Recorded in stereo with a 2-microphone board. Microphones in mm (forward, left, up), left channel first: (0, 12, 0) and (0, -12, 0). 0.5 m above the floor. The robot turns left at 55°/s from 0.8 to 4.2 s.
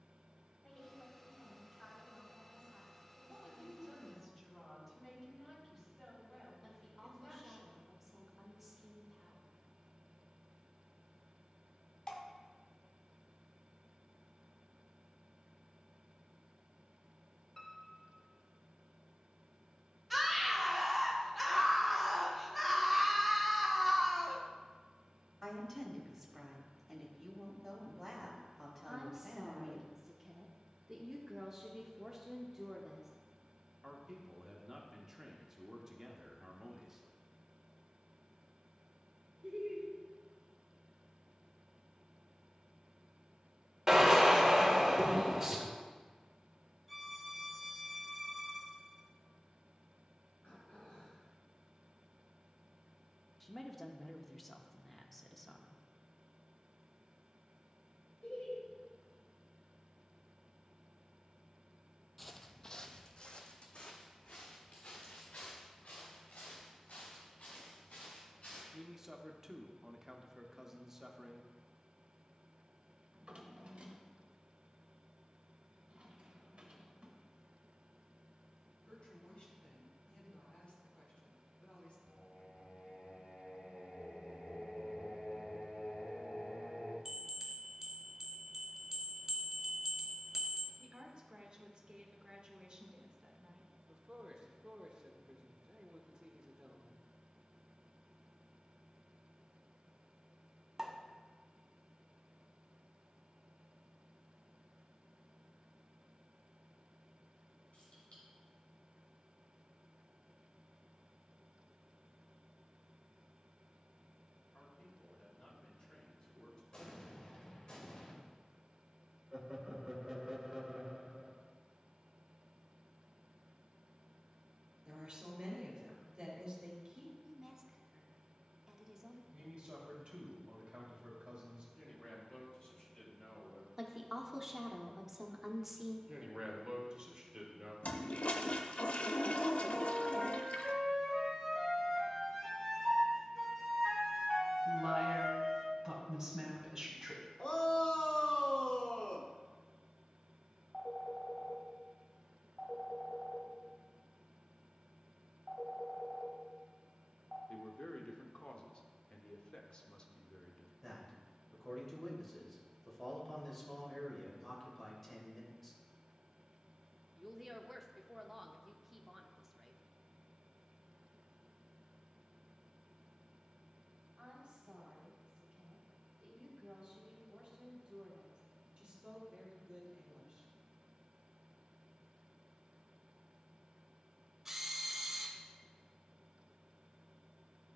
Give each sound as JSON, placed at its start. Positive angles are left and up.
{"t": 0.6, "sound": "a woman speaking", "azimuth_deg": 30, "distance_m": 3.0}
{"t": 3.3, "sound": "a woman speaking", "azimuth_deg": -140, "distance_m": 3.0}
{"t": 6.6, "sound": "a woman speaking", "side_deg": -5, "distance_m": 2.0}
{"t": 12.1, "sound": "dripping", "side_deg": 40, "distance_m": 1.0}
{"t": 17.6, "sound": "a piano", "side_deg": 25, "distance_m": 1.2}
{"t": 20.1, "sound": "a scream", "side_deg": -5, "distance_m": 1.1}
{"t": 25.4, "sound": "a woman speaking", "side_deg": -10, "distance_m": 1.2}
{"t": 28.9, "sound": "a woman speaking", "side_deg": -15, "distance_m": 0.8}
{"t": 33.8, "sound": "a man speaking", "side_deg": -20, "distance_m": 0.9}
{"t": 39.4, "sound": "laughter", "side_deg": -50, "distance_m": 1.5}
{"t": 43.9, "sound": "a drill", "side_deg": -20, "distance_m": 1.4}
{"t": 46.9, "sound": "a violin", "side_deg": -10, "distance_m": 0.6}
{"t": 50.4, "sound": "throat clearing", "side_deg": 70, "distance_m": 3.5}
{"t": 53.4, "sound": "a man speaking", "side_deg": 5, "distance_m": 0.7}
{"t": 58.2, "sound": "laughter", "side_deg": 55, "distance_m": 2.5}
{"t": 62.2, "sound": "footsteps", "side_deg": 5, "distance_m": 0.5}
{"t": 68.7, "sound": "a man speaking", "side_deg": -20, "distance_m": 0.7}
{"t": 73.1, "sound": "a drawer", "side_deg": -70, "distance_m": 1.1}
{"t": 78.8, "sound": "a woman speaking", "side_deg": 65, "distance_m": 3.5}
{"t": 82.1, "sound": "singing", "side_deg": 65, "distance_m": 2.0}
{"t": 87.0, "sound": "a bell", "side_deg": -25, "distance_m": 0.9}
{"t": 90.8, "sound": "a woman speaking", "side_deg": -40, "distance_m": 1.2}
{"t": 93.9, "sound": "a man speaking", "side_deg": -45, "distance_m": 1.0}
{"t": 100.8, "sound": "a pop", "side_deg": -15, "distance_m": 0.9}
{"t": 107.7, "sound": "keys jangling", "side_deg": 80, "distance_m": 3.0}
{"t": 114.5, "sound": "a man speaking", "side_deg": 45, "distance_m": 2.0}
{"t": 116.7, "sound": "an explosion", "side_deg": 45, "distance_m": 1.7}
{"t": 119.3, "sound": "laughter", "side_deg": -30, "distance_m": 1.1}
{"t": 124.8, "sound": "a woman speaking", "side_deg": -45, "distance_m": 2.5}
{"t": 127.2, "sound": "a woman speaking", "side_deg": -25, "distance_m": 0.7}
{"t": 129.3, "sound": "a man speaking", "side_deg": -60, "distance_m": 2.5}
{"t": 131.8, "sound": "a man speaking", "side_deg": 45, "distance_m": 2.5}
{"t": 133.8, "sound": "a woman speaking", "side_deg": -20, "distance_m": 0.8}
{"t": 136.1, "sound": "a man speaking", "side_deg": -50, "distance_m": 1.6}
{"t": 137.8, "sound": "a toilet flushing", "side_deg": 70, "distance_m": 0.5}
{"t": 139.7, "sound": "a flute", "side_deg": 0, "distance_m": 2.5}
{"t": 144.7, "sound": "a woman speaking", "side_deg": -20, "distance_m": 3.0}
{"t": 147.4, "sound": "a shout", "side_deg": 45, "distance_m": 1.0}
{"t": 150.7, "sound": "a phone ringing", "side_deg": -15, "distance_m": 1.4}
{"t": 157.5, "sound": "a man speaking", "side_deg": 45, "distance_m": 0.9}
{"t": 160.8, "sound": "a man speaking", "side_deg": 10, "distance_m": 2.0}
{"t": 167.2, "sound": "a woman speaking", "side_deg": -10, "distance_m": 0.7}
{"t": 174.2, "sound": "a woman speaking", "side_deg": -60, "distance_m": 3.0}
{"t": 178.8, "sound": "a woman speaking", "side_deg": -50, "distance_m": 2.0}
{"t": 184.4, "sound": "a drill", "side_deg": -25, "distance_m": 1.1}